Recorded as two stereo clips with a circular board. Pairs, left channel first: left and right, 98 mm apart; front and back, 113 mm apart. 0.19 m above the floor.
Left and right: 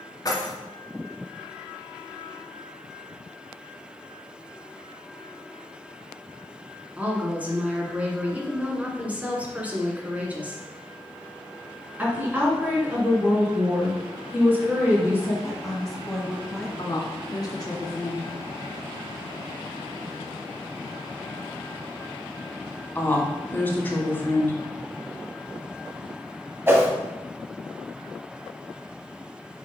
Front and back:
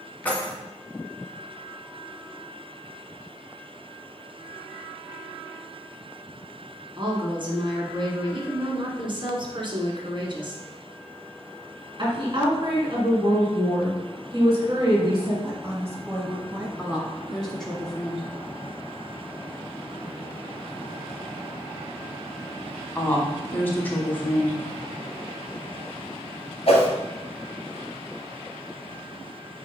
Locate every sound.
0.2 s keys jangling: 70° left, 1.3 m
7.0 s a woman speaking: 160° right, 1.6 m
12.0 s a woman speaking: 155° right, 2 m
15.4 s a woman speaking: 175° left, 1.6 m
16.8 s a woman speaking: 85° left, 1.5 m
22.9 s a woman speaking: 45° left, 1.2 m
26.7 s a whoosh: 25° right, 1.5 m